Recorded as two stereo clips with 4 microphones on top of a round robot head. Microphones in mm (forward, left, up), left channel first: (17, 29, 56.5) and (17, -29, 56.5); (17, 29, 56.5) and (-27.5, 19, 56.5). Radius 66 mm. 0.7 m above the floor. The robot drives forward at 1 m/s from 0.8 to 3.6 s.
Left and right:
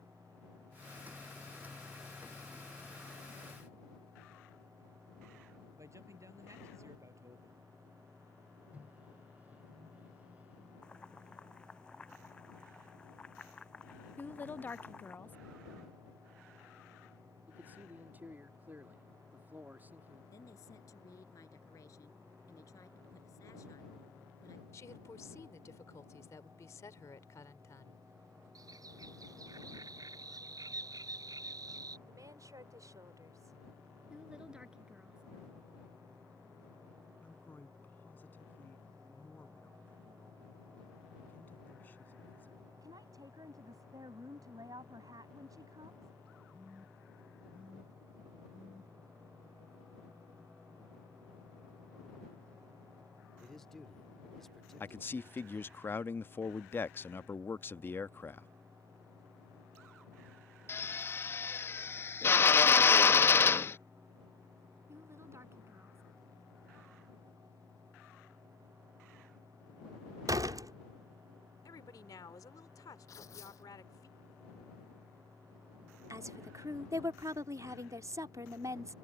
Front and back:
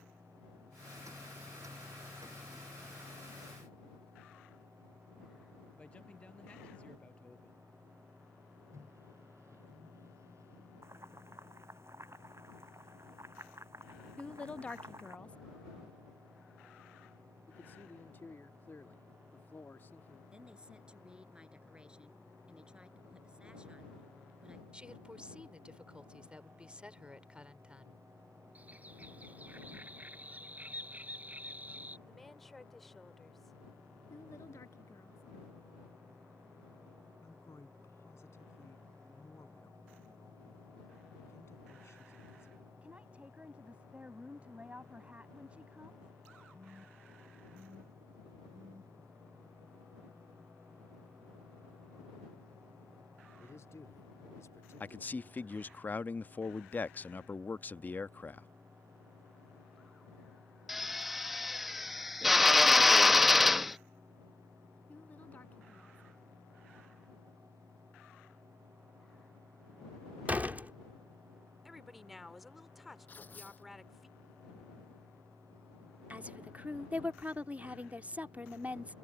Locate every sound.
5.8 s a man speaking: 60° right
8.7 s a microwave: 160° right
10.8 s boiling: 165° left
14.2 s a woman speaking: 60° left
17.5 s a man speaking: 35° right
20.3 s a woman speaking: 120° left
24.7 s a woman speaking: 125° left
28.6 s a bird: 110° right
32.1 s a woman speaking: 75° right
34.1 s a woman speaking: 15° right
37.2 s a woman speaking: 35° left
42.8 s a woman speaking: 100° right
46.5 s a phone buzzing: 170° right
53.4 s a man speaking: 5° left
54.8 s a man speaking: 50° left
60.7 s a drill: 105° left
64.9 s a woman speaking: 50° right
70.3 s a door slam: 110° right
71.7 s a woman speaking: 105° left
73.1 s tearing paper: 60° left
76.1 s a woman speaking: 110° right